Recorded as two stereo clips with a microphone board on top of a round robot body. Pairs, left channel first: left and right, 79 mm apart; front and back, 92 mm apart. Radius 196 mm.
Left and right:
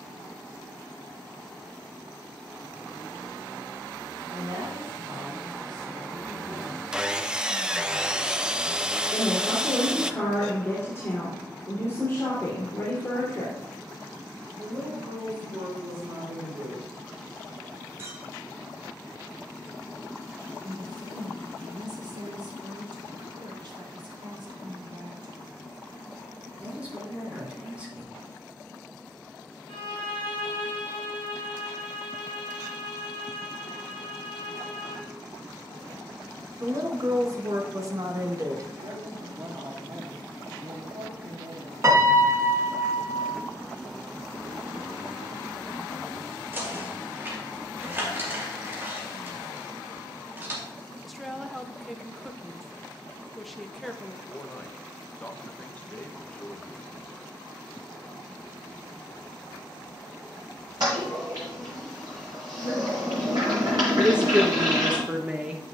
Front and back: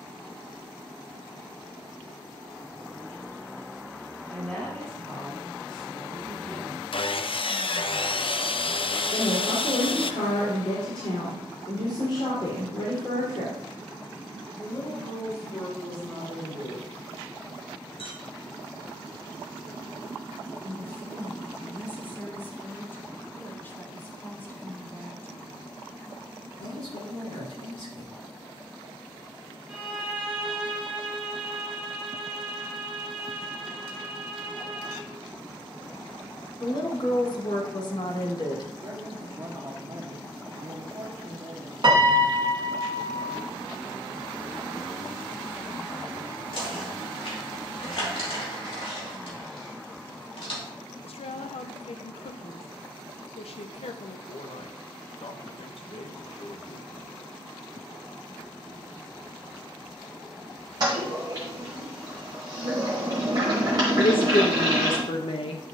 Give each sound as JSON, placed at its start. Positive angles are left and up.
{"t": 4.3, "sound": "a woman speaking", "azimuth_deg": -75, "distance_m": 3.5}
{"t": 6.9, "sound": "sawing", "azimuth_deg": -10, "distance_m": 0.6}
{"t": 9.1, "sound": "a woman speaking", "azimuth_deg": 25, "distance_m": 3.5}
{"t": 14.6, "sound": "a woman speaking", "azimuth_deg": -55, "distance_m": 3.5}
{"t": 18.0, "sound": "a clink", "azimuth_deg": -25, "distance_m": 1.9}
{"t": 20.6, "sound": "a woman speaking", "azimuth_deg": -70, "distance_m": 2.0}
{"t": 26.6, "sound": "a man speaking", "azimuth_deg": -15, "distance_m": 4.0}
{"t": 29.7, "sound": "a violin", "azimuth_deg": 100, "distance_m": 1.0}
{"t": 36.6, "sound": "a woman speaking", "azimuth_deg": -40, "distance_m": 1.2}
{"t": 38.8, "sound": "a woman speaking", "azimuth_deg": -125, "distance_m": 1.5}
{"t": 41.8, "sound": "a piano", "azimuth_deg": -140, "distance_m": 1.3}
{"t": 46.5, "sound": "knocking", "azimuth_deg": -25, "distance_m": 2.0}
{"t": 51.0, "sound": "a woman speaking", "azimuth_deg": 0, "distance_m": 0.5}
{"t": 54.3, "sound": "a man speaking", "azimuth_deg": 20, "distance_m": 0.9}
{"t": 60.8, "sound": "a toilet flushing", "azimuth_deg": -130, "distance_m": 1.3}
{"t": 64.0, "sound": "a woman speaking", "azimuth_deg": -15, "distance_m": 0.7}